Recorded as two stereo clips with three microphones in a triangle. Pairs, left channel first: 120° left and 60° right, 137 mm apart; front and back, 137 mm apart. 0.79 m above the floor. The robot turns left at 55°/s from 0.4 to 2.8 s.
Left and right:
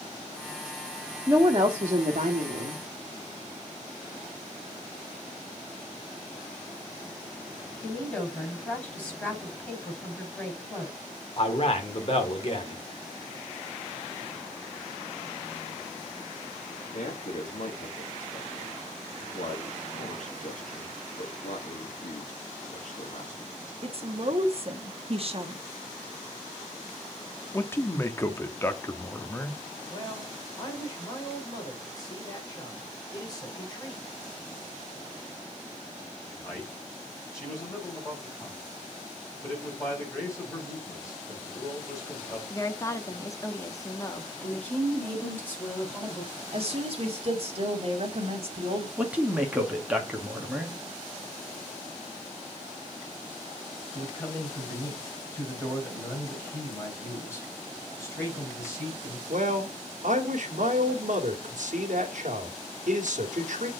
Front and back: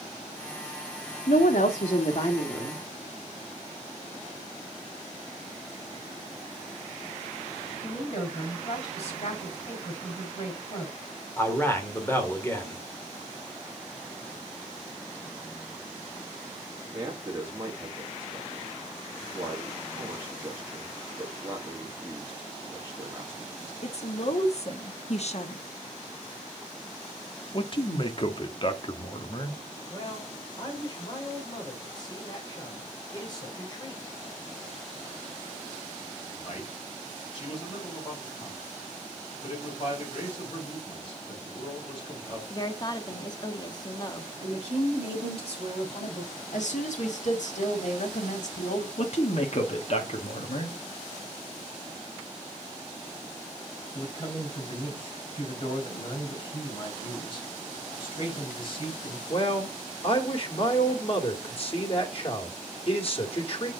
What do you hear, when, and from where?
1.3 s a woman speaking: 10° left, 1.1 m; by 2.8 s 75° right, 1.1 m
7.8 s a woman speaking: 40° left, 5 m
11.4 s a man speaking: 70° left, 2.5 m
16.9 s a man speaking: 105° left, 1.8 m
23.8 s a woman speaking: 25° right, 1.3 m
27.5 s a man speaking: 45° left, 1.1 m
29.9 s a man speaking: 55° left, 3.5 m
36.3 s a man speaking: 50° left, 5 m
42.5 s a woman speaking: 55° left, 1.3 m
44.4 s a woman speaking: 40° left, 5 m
46.5 s a woman speaking: 20° right, 2.5 m
49.0 s a man speaking: 20° left, 1.5 m
54.0 s a man speaking: 50° left, 4 m
59.3 s a man speaking: 45° right, 2 m